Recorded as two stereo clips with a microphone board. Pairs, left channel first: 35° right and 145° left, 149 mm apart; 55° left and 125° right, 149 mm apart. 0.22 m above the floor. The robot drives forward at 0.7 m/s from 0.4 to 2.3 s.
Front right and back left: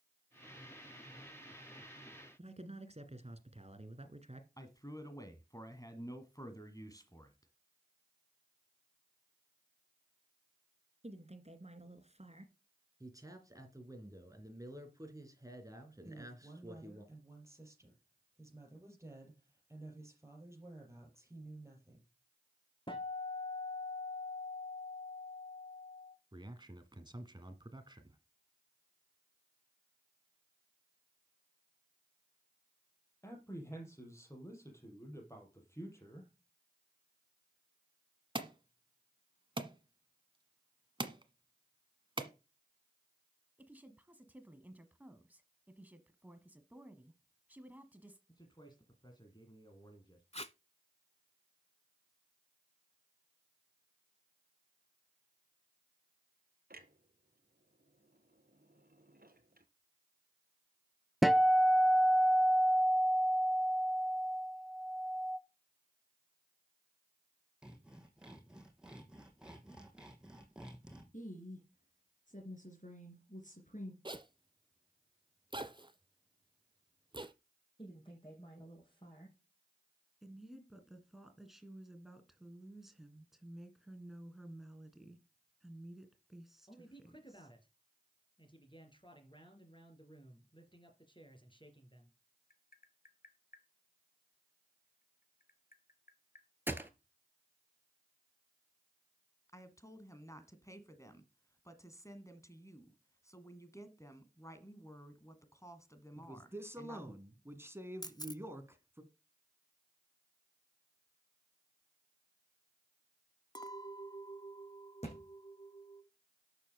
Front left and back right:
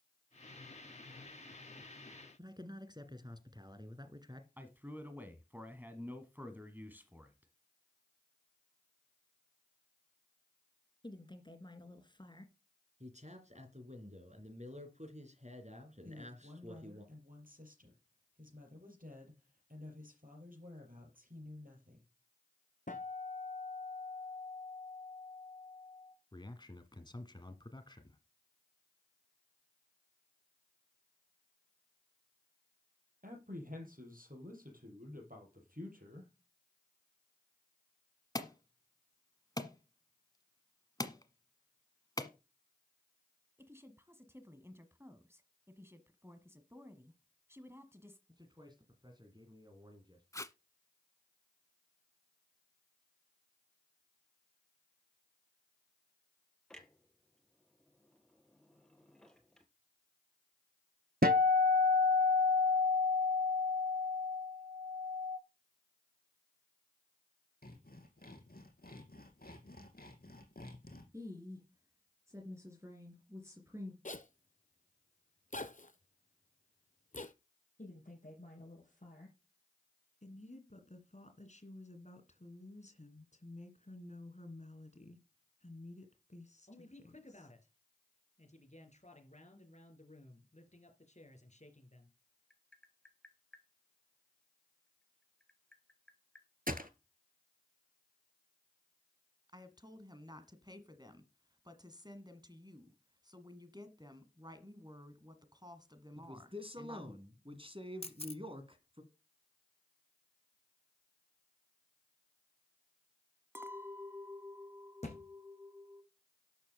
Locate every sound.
2.4 s a man speaking: straight behind, 1.7 m
4.6 s a man speaking: 65° right, 1.3 m
11.0 s a woman speaking: 110° left, 2.0 m
13.0 s a man speaking: 150° right, 3 m
16.1 s a woman speaking: 145° right, 5.5 m
22.9 s a guitar: 25° left, 2 m
26.3 s a man speaking: 100° left, 1.3 m
33.2 s a man speaking: 105° right, 4.5 m
38.4 s an alarm: 105° left, 1.3 m
43.6 s a woman speaking: 155° right, 1.1 m
48.3 s a man speaking: 80° right, 2 m
50.3 s tape being pulled: 5° right, 0.5 m
56.7 s a clunk: 140° left, 1.6 m
61.2 s a guitar: 125° right, 0.6 m
67.6 s sawing: 60° left, 2.5 m
71.1 s a woman speaking: 55° right, 3 m
74.0 s a zipper: 85° left, 0.8 m
77.8 s a woman speaking: 25° left, 5.5 m
80.2 s a woman speaking: 60° left, 2.5 m
86.7 s a man speaking: 20° left, 3 m
92.5 s tapping: 30° right, 1.4 m
96.7 s a gunshot: 140° right, 1.1 m
99.5 s a woman speaking: 90° right, 1.6 m
106.2 s a man speaking: 150° right, 1.9 m
108.0 s a camera shutter: 25° left, 1.0 m
113.5 s a clink: 65° right, 0.8 m
115.0 s a thud: 10° left, 5 m